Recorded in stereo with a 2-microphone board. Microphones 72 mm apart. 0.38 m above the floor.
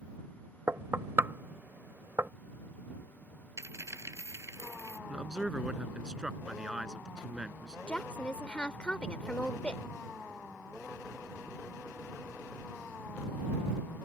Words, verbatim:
The observer would have been struck by the eyes of the two men who... Jackson isn't half copying it from old Vic.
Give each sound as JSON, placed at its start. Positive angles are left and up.
{"t": 0.7, "sound": "knocking", "side_deg": -30}
{"t": 3.6, "sound": "a dropped coin", "side_deg": -45}
{"t": 5.1, "sound": "a man speaking", "side_deg": -10}
{"t": 7.9, "sound": "a woman speaking", "side_deg": 15}